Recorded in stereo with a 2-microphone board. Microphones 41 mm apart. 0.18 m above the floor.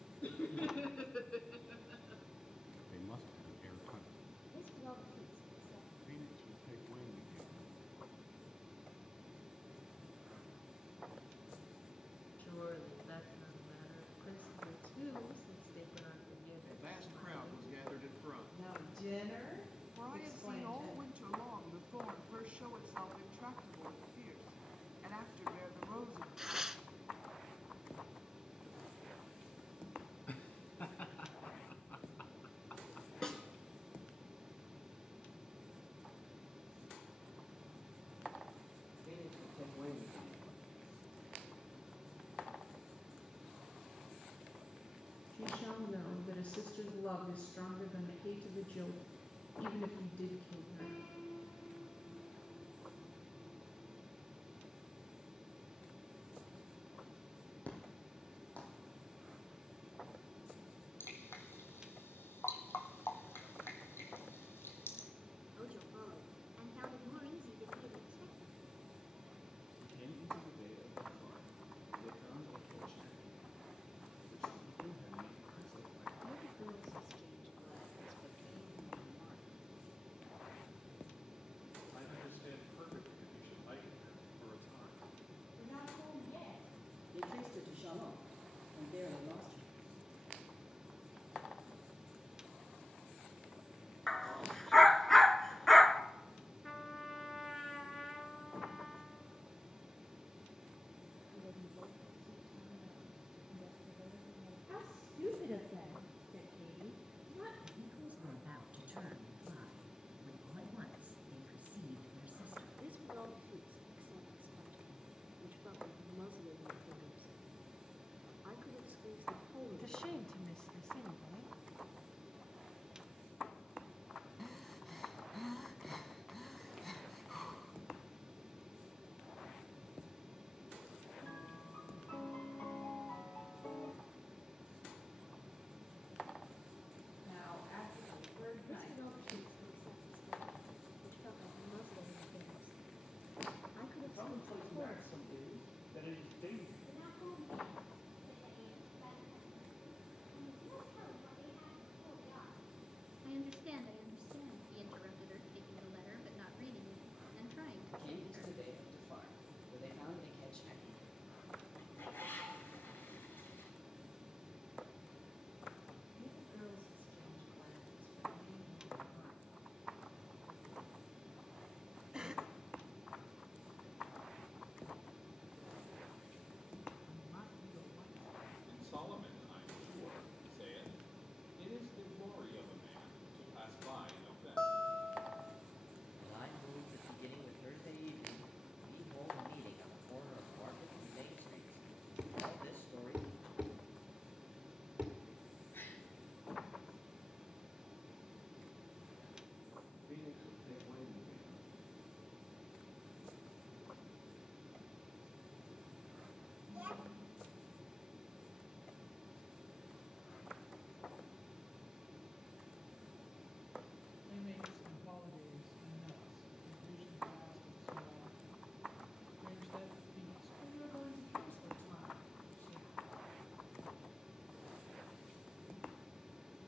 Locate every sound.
0.2 s laughter: 40° left (ahead or behind), 2.5 m; by 2.2 s 15° right (ahead or behind), 2.0 m
2.8 s a man speaking: 20° left (ahead or behind), 1.0 m
4.5 s a woman speaking: 70° left (ahead or behind), 5 m
5.9 s a man speaking: 5° left (ahead or behind), 1.2 m
12.4 s a woman speaking: 40° left (ahead or behind), 2.0 m
16.6 s a man speaking: 10° right (ahead or behind), 1.8 m
18.5 s a woman speaking: 10° left (ahead or behind), 9.5 m
20.0 s a woman speaking: 30° right (ahead or behind), 1.2 m
26.4 s tearing paper: 10° right (ahead or behind), 0.6 m
30.3 s laughter: 45° left (ahead or behind), 1.4 m
33.2 s a snare drum: 15° left (ahead or behind), 2.5 m
38.9 s a man speaking: 5° left (ahead or behind), 8.5 m
45.3 s a woman speaking: 35° left (ahead or behind), 2.5 m
50.8 s a piano: 35° left (ahead or behind), 7.5 m
57.7 s an explosion: 40° left (ahead or behind), 3.5 m
61.0 s dripping: 80° left, 1.9 m
65.6 s a woman speaking: 30° right (ahead or behind), 2 m
69.8 s a man speaking: 15° left (ahead or behind), 1.9 m
76.2 s a woman speaking: 25° left (ahead or behind), 3.5 m
81.9 s a man speaking: 80° left, 8 m
85.6 s a woman speaking: 80° left, 8 m
87.1 s a man speaking: 20° right (ahead or behind), 2.5 m
94.1 s a dog barking: 10° left (ahead or behind), 0.6 m
96.6 s a trumpet: 10° left (ahead or behind), 3 m
101.3 s a woman speaking: 10° left (ahead or behind), 3 m
104.7 s a woman speaking: 5° right (ahead or behind), 2.5 m
107.6 s a woman speaking: 35° right (ahead or behind), 2.5 m
112.8 s a woman speaking: 35° right (ahead or behind), 1.4 m
119.7 s a woman speaking: 20° left (ahead or behind), 1.1 m
124.4 s breathing: 5° left (ahead or behind), 1.0 m
131.2 s a piano: 55° left (ahead or behind), 1.7 m
137.2 s a woman speaking: 40° left (ahead or behind), 9.5 m
138.7 s a woman speaking: 60° left (ahead or behind), 2.5 m
144.0 s a man speaking: 75° left (ahead or behind), 6.5 m
146.8 s a woman speaking: 60° left (ahead or behind), 8.5 m
153.2 s a woman speaking: 20° right (ahead or behind), 2 m
157.9 s a man speaking: 20° left (ahead or behind), 5.5 m
161.8 s a bird: 60° left (ahead or behind), 2 m
166.2 s a woman speaking: 50° left (ahead or behind), 8 m
172.1 s a cough: 20° right (ahead or behind), 1.4 m
177.1 s a man speaking: 35° left (ahead or behind), 1.9 m
178.7 s a man speaking: centre (ahead or behind), 5 m
184.6 s a guitar: 20° left (ahead or behind), 3.5 m
186.2 s a man speaking: 55° left (ahead or behind), 3.5 m
192.2 s a thud: 35° right (ahead or behind), 2 m
195.7 s a gasp: 65° left (ahead or behind), 1.7 m
199.9 s a man speaking: 35° left (ahead or behind), 9.5 m
206.7 s a child speaking: 35° right (ahead or behind), 0.8 m
214.2 s a woman speaking: 5° right (ahead or behind), 3.5 m
220.6 s a woman speaking: 45° left (ahead or behind), 6 m